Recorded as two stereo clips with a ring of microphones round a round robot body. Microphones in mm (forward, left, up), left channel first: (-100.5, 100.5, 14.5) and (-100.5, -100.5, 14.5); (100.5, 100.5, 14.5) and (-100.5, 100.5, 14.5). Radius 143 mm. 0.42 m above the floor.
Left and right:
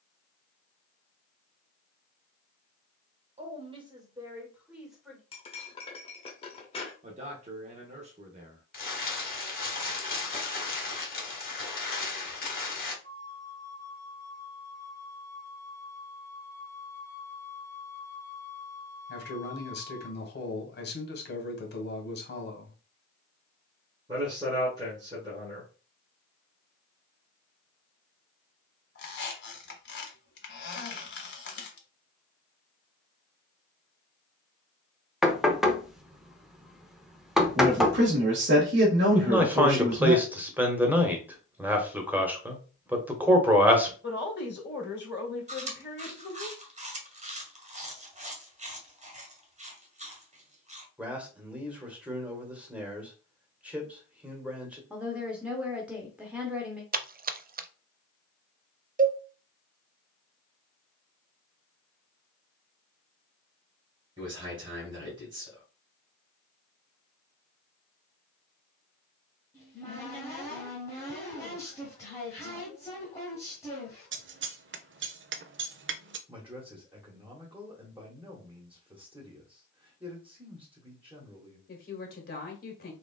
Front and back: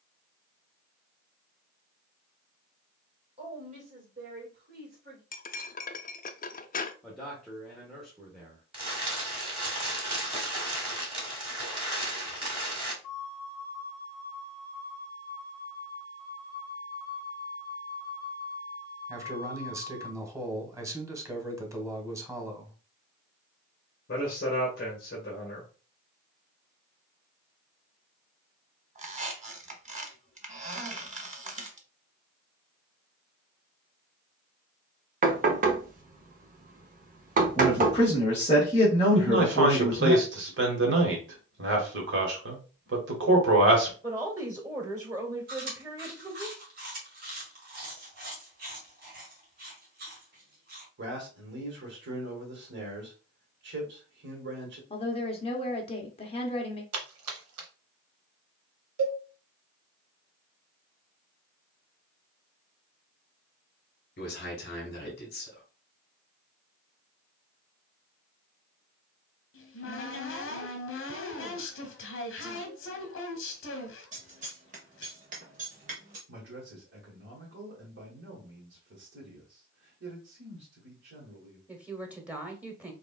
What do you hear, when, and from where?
3.4 s a woman speaking: 130° right, 1.7 m; by 5.2 s 175° left, 1.9 m
5.3 s cutlery clinking: 30° left, 0.5 m
7.0 s a man speaking: 90° right, 0.8 m
8.7 s crumpling: 120° left, 2 m
13.0 s a flute: 25° right, 0.6 m
19.1 s a man speaking: 105° left, 1.5 m
24.1 s a man speaking: 25° right, 1.4 m
28.9 s a squeak: 125° left, 1.4 m
35.2 s knocking: 175° right, 0.8 m
37.5 s a man speaking: 65° right, 1.5 m
39.1 s a man speaking: 170° right, 1.4 m
44.0 s a woman speaking: 110° left, 2 m
45.5 s chewing: 140° right, 1.4 m
51.0 s a man speaking: 170° right, 1.6 m
54.9 s a woman speaking: 15° right, 0.8 m
56.9 s a splash: 140° right, 0.5 m
59.0 s a cowbell: 140° right, 0.9 m
64.2 s a man speaking: 25° right, 2 m
69.5 s a cupboard door: 10° left, 0.9 m
74.1 s scissors: 120° right, 0.5 m
76.3 s a man speaking: 170° right, 1.4 m
81.7 s a woman speaking: 100° left, 1.2 m